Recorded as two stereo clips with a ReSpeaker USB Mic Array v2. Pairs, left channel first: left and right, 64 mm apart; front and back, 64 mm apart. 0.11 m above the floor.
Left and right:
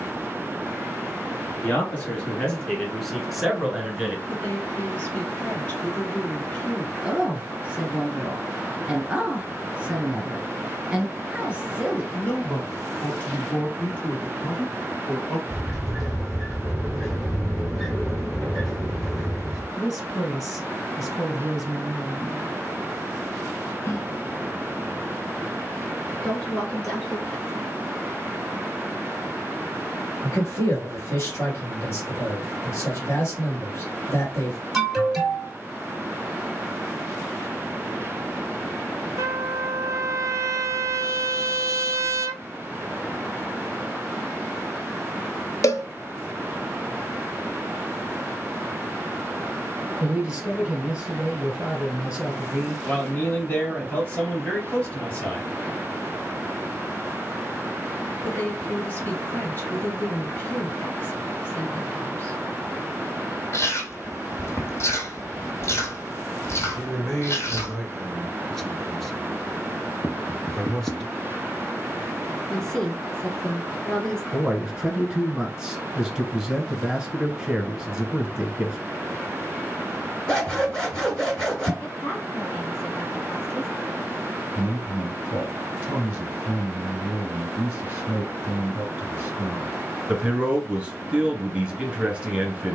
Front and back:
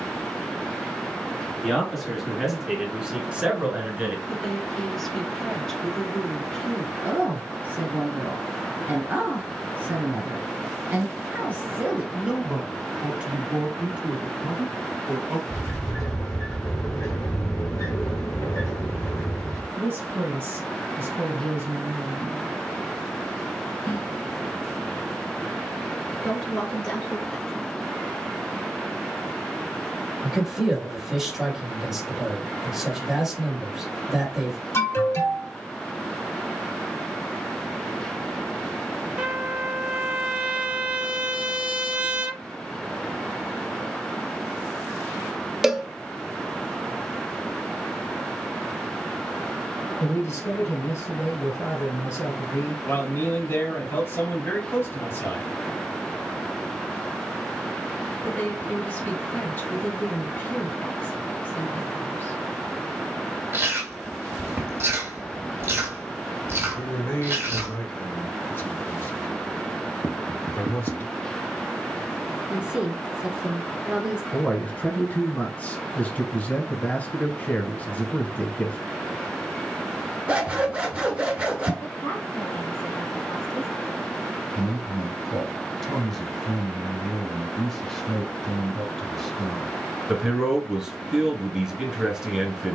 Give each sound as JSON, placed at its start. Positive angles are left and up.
{"t": 1.6, "sound": "a man speaking", "azimuth_deg": 75, "distance_m": 1.4}
{"t": 4.3, "sound": "a woman speaking", "azimuth_deg": 75, "distance_m": 1.3}
{"t": 7.0, "sound": "a woman speaking", "azimuth_deg": -150, "distance_m": 1.7}
{"t": 12.1, "sound": "a man speaking", "azimuth_deg": 130, "distance_m": 1.3}
{"t": 15.5, "sound": "a sliding door", "azimuth_deg": 5, "distance_m": 1.8}
{"t": 19.8, "sound": "a woman speaking", "azimuth_deg": -170, "distance_m": 1.3}
{"t": 23.8, "sound": "a gasp", "azimuth_deg": 55, "distance_m": 0.9}
{"t": 26.2, "sound": "a woman speaking", "azimuth_deg": 30, "distance_m": 1.7}
{"t": 30.2, "sound": "a man speaking", "azimuth_deg": 100, "distance_m": 1.6}
{"t": 34.7, "sound": "an alarm", "azimuth_deg": -5, "distance_m": 1.3}
{"t": 39.2, "sound": "a trumpet", "azimuth_deg": -110, "distance_m": 0.5}
{"t": 45.6, "sound": "a cowbell", "azimuth_deg": 100, "distance_m": 0.6}
{"t": 50.0, "sound": "a man speaking", "azimuth_deg": -10, "distance_m": 2.5}
{"t": 52.9, "sound": "a man speaking", "azimuth_deg": 25, "distance_m": 2.5}
{"t": 58.2, "sound": "a woman speaking", "azimuth_deg": 45, "distance_m": 1.9}
{"t": 63.5, "sound": "chewing", "azimuth_deg": 130, "distance_m": 1.1}
{"t": 66.8, "sound": "a man speaking", "azimuth_deg": 10, "distance_m": 1.3}
{"t": 70.0, "sound": "tapping", "azimuth_deg": -150, "distance_m": 0.6}
{"t": 72.5, "sound": "a woman speaking", "azimuth_deg": 150, "distance_m": 1.1}
{"t": 74.3, "sound": "a man speaking", "azimuth_deg": -25, "distance_m": 1.1}
{"t": 80.3, "sound": "scissors", "azimuth_deg": 150, "distance_m": 1.8}
{"t": 81.8, "sound": "a woman speaking", "azimuth_deg": 15, "distance_m": 2.5}
{"t": 84.5, "sound": "a man speaking", "azimuth_deg": -70, "distance_m": 1.2}
{"t": 90.1, "sound": "a man speaking", "azimuth_deg": -120, "distance_m": 1.1}